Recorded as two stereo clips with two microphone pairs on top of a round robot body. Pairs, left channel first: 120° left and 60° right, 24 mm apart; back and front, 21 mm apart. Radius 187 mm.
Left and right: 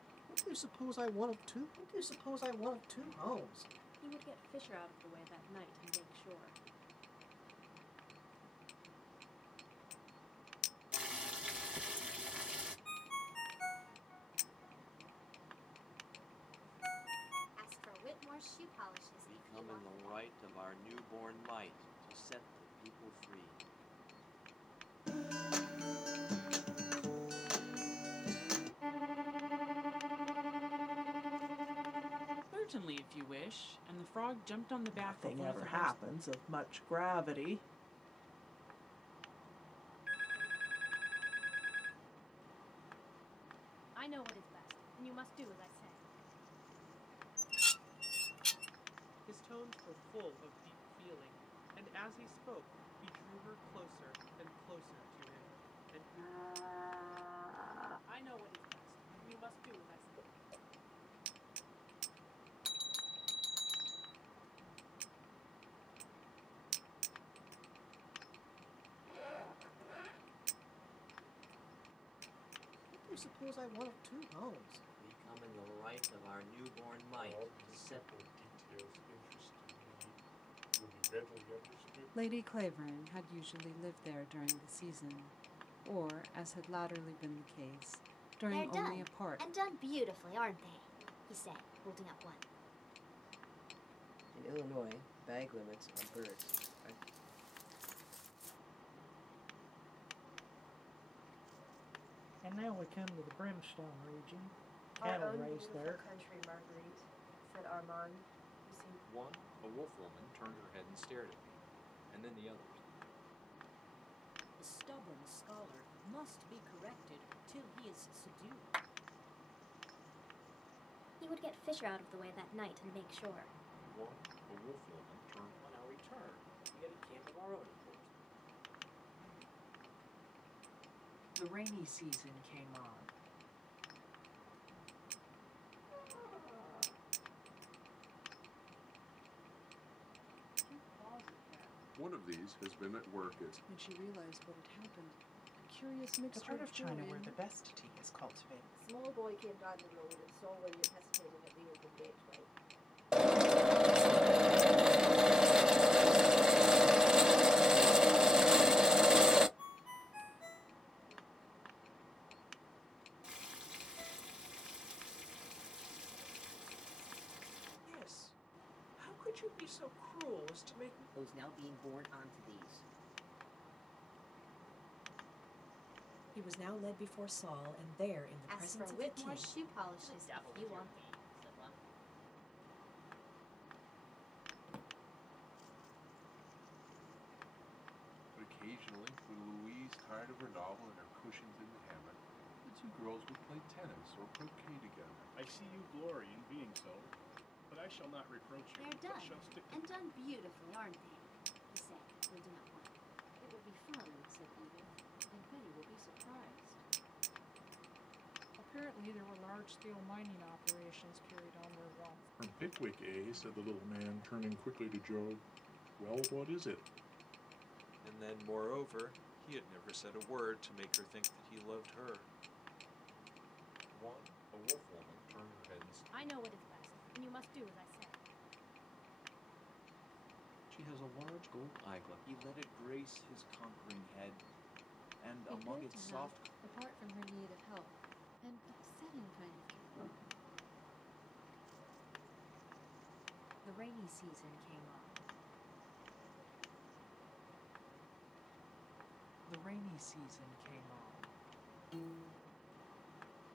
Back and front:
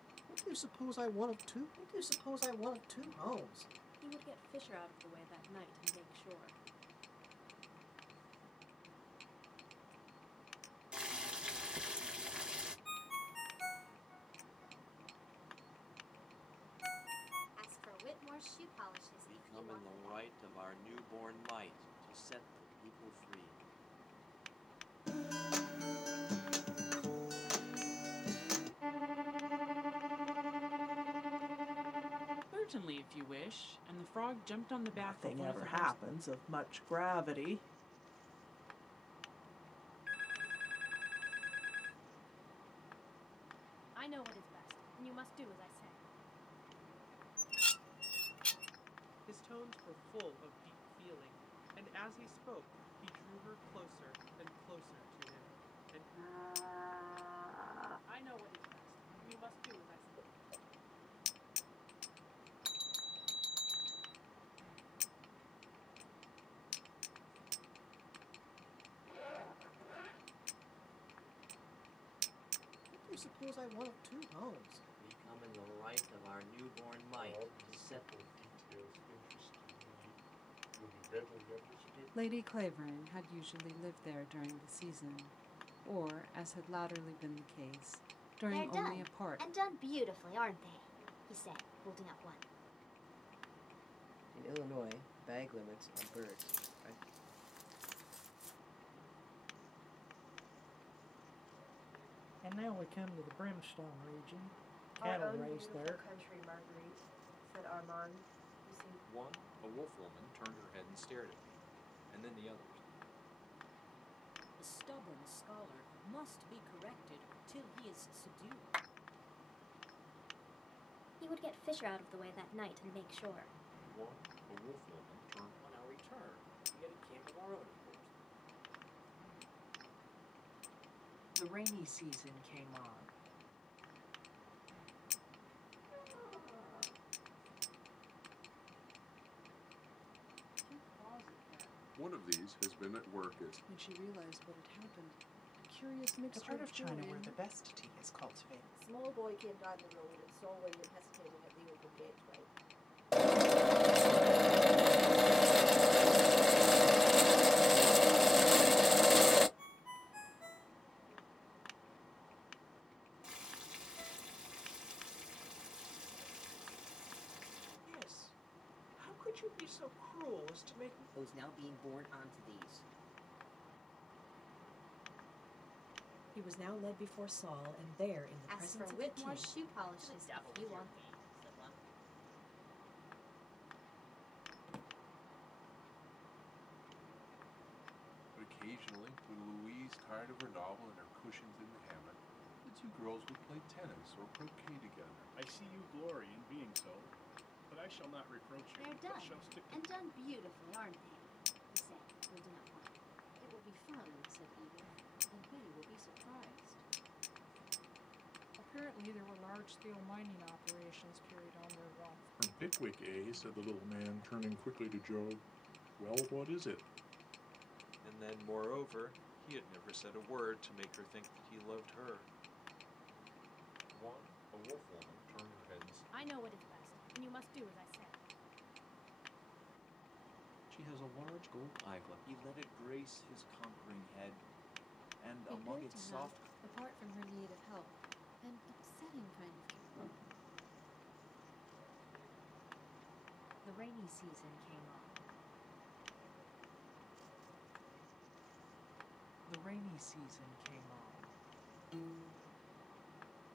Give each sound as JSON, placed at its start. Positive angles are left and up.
{"t": 0.3, "sound": "a man speaking", "azimuth_deg": -30, "distance_m": 0.7}
{"t": 1.8, "sound": "a man speaking", "azimuth_deg": 95, "distance_m": 1.3}
{"t": 4.0, "sound": "a woman speaking", "azimuth_deg": 90, "distance_m": 0.8}
{"t": 10.9, "sound": "boiling", "azimuth_deg": -30, "distance_m": 1.6}
{"t": 12.8, "sound": "a ringtone", "azimuth_deg": 75, "distance_m": 0.8}
{"t": 17.6, "sound": "a woman speaking", "azimuth_deg": -30, "distance_m": 2.0}
{"t": 19.2, "sound": "a man speaking", "azimuth_deg": 120, "distance_m": 0.8}
{"t": 25.1, "sound": "a guitar", "azimuth_deg": -45, "distance_m": 1.1}
{"t": 28.8, "sound": "a violin", "azimuth_deg": 40, "distance_m": 0.5}
{"t": 32.5, "sound": "a woman speaking", "azimuth_deg": 20, "distance_m": 0.9}
{"t": 34.9, "sound": "a woman speaking", "azimuth_deg": -55, "distance_m": 0.9}
{"t": 40.1, "sound": "a phone ringing", "azimuth_deg": -20, "distance_m": 1.2}
{"t": 44.0, "sound": "a woman speaking", "azimuth_deg": 120, "distance_m": 0.7}
{"t": 47.4, "sound": "dishes clattering", "azimuth_deg": 180, "distance_m": 0.7}
{"t": 49.3, "sound": "a woman speaking", "azimuth_deg": -30, "distance_m": 0.9}
{"t": 56.1, "sound": "frying", "azimuth_deg": 35, "distance_m": 1.9}
{"t": 58.1, "sound": "a woman speaking", "azimuth_deg": 25, "distance_m": 2.0}
{"t": 60.2, "sound": "footsteps", "azimuth_deg": 30, "distance_m": 1.6}
{"t": 62.6, "sound": "a bell", "azimuth_deg": -5, "distance_m": 1.5}
{"t": 69.0, "sound": "a zipper", "azimuth_deg": -135, "distance_m": 1.1}
{"t": 72.9, "sound": "a man speaking", "azimuth_deg": 60, "distance_m": 0.8}
{"t": 75.0, "sound": "a man speaking", "azimuth_deg": 20, "distance_m": 1.4}
{"t": 77.2, "sound": "a man speaking", "azimuth_deg": 15, "distance_m": 1.9}
{"t": 82.2, "sound": "a woman speaking", "azimuth_deg": 50, "distance_m": 0.8}
{"t": 88.5, "sound": "a woman speaking", "azimuth_deg": -170, "distance_m": 0.9}
{"t": 94.3, "sound": "a man speaking", "azimuth_deg": -10, "distance_m": 0.9}
{"t": 96.0, "sound": "keys jangling", "azimuth_deg": 40, "distance_m": 0.6}
{"t": 102.4, "sound": "a man speaking", "azimuth_deg": -65, "distance_m": 0.7}
{"t": 105.0, "sound": "a woman speaking", "azimuth_deg": 15, "distance_m": 1.9}
{"t": 109.1, "sound": "a man speaking", "azimuth_deg": -95, "distance_m": 1.0}
{"t": 114.6, "sound": "a man speaking", "azimuth_deg": -85, "distance_m": 1.0}
{"t": 118.7, "sound": "a clap", "azimuth_deg": -15, "distance_m": 1.6}
{"t": 121.2, "sound": "a woman speaking", "azimuth_deg": -115, "distance_m": 1.0}
{"t": 123.9, "sound": "a man speaking", "azimuth_deg": 45, "distance_m": 1.1}
{"t": 125.6, "sound": "a man speaking", "azimuth_deg": 110, "distance_m": 1.2}
{"t": 131.4, "sound": "a woman speaking", "azimuth_deg": -30, "distance_m": 1.8}
{"t": 135.9, "sound": "a squeak", "azimuth_deg": -25, "distance_m": 1.2}
{"t": 140.7, "sound": "a woman speaking", "azimuth_deg": -45, "distance_m": 1.6}
{"t": 142.0, "sound": "a man speaking", "azimuth_deg": -90, "distance_m": 0.9}
{"t": 143.7, "sound": "a woman speaking", "azimuth_deg": 60, "distance_m": 0.8}
{"t": 146.3, "sound": "a woman speaking", "azimuth_deg": 130, "distance_m": 1.2}
{"t": 148.7, "sound": "a woman speaking", "azimuth_deg": -60, "distance_m": 1.3}
{"t": 153.1, "sound": "a drill", "azimuth_deg": -70, "distance_m": 0.9}
{"t": 159.6, "sound": "a ringtone", "azimuth_deg": -30, "distance_m": 1.2}
{"t": 163.2, "sound": "boiling", "azimuth_deg": -25, "distance_m": 1.8}
{"t": 167.9, "sound": "a woman speaking", "azimuth_deg": 15, "distance_m": 1.7}
{"t": 171.2, "sound": "a man speaking", "azimuth_deg": -60, "distance_m": 0.9}
{"t": 176.3, "sound": "a woman speaking", "azimuth_deg": 35, "distance_m": 1.3}
{"t": 178.5, "sound": "a woman speaking", "azimuth_deg": -25, "distance_m": 1.6}
{"t": 180.0, "sound": "a man speaking", "azimuth_deg": -65, "distance_m": 1.4}
{"t": 184.7, "sound": "a drawer", "azimuth_deg": -60, "distance_m": 0.6}
{"t": 188.4, "sound": "a man speaking", "azimuth_deg": -75, "distance_m": 1.1}
{"t": 195.4, "sound": "a man speaking", "azimuth_deg": 70, "distance_m": 0.8}
{"t": 198.8, "sound": "a woman speaking", "azimuth_deg": -150, "distance_m": 1.5}
{"t": 203.4, "sound": "a woman speaking", "azimuth_deg": -40, "distance_m": 1.5}
{"t": 208.6, "sound": "a woman speaking", "azimuth_deg": 80, "distance_m": 0.7}
{"t": 212.4, "sound": "a man speaking", "azimuth_deg": -75, "distance_m": 1.0}
{"t": 218.0, "sound": "a man speaking", "azimuth_deg": -160, "distance_m": 0.7}
{"t": 223.9, "sound": "a man speaking", "azimuth_deg": 20, "distance_m": 1.8}
{"t": 226.1, "sound": "a woman speaking", "azimuth_deg": -45, "distance_m": 0.7}
{"t": 230.7, "sound": "a man speaking", "azimuth_deg": 75, "distance_m": 0.8}
{"t": 232.3, "sound": "a man speaking", "azimuth_deg": 125, "distance_m": 0.7}
{"t": 235.5, "sound": "a woman speaking", "azimuth_deg": -80, "distance_m": 0.9}
{"t": 239.9, "sound": "a piano", "azimuth_deg": 30, "distance_m": 1.6}
{"t": 243.6, "sound": "a woman speaking", "azimuth_deg": -155, "distance_m": 1.3}
{"t": 249.5, "sound": "a woman speaking", "azimuth_deg": 20, "distance_m": 0.8}
{"t": 251.9, "sound": "a piano", "azimuth_deg": 30, "distance_m": 0.7}